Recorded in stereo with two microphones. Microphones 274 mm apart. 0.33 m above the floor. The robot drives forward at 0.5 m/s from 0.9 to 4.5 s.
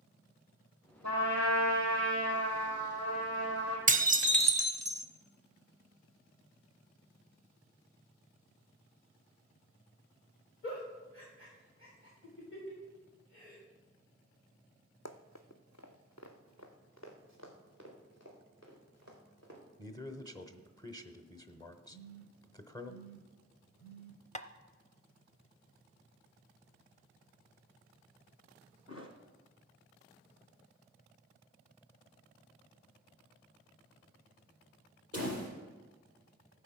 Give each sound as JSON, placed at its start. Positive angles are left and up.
{"t": 1.0, "sound": "a trumpet", "side_deg": 80, "distance_m": 5.0}
{"t": 3.9, "sound": "dishes clattering", "side_deg": -30, "distance_m": 0.6}
{"t": 10.6, "sound": "a giggle", "side_deg": 45, "distance_m": 7.5}
{"t": 15.1, "sound": "running footsteps", "side_deg": 65, "distance_m": 1.1}
{"t": 19.8, "sound": "a man speaking", "side_deg": 15, "distance_m": 0.9}
{"t": 21.9, "sound": "a phone buzzing", "side_deg": 55, "distance_m": 2.5}
{"t": 24.4, "sound": "tapping", "side_deg": 25, "distance_m": 0.6}
{"t": 28.9, "sound": "a thud", "side_deg": 65, "distance_m": 1.4}
{"t": 35.1, "sound": "a door slam", "side_deg": 60, "distance_m": 6.0}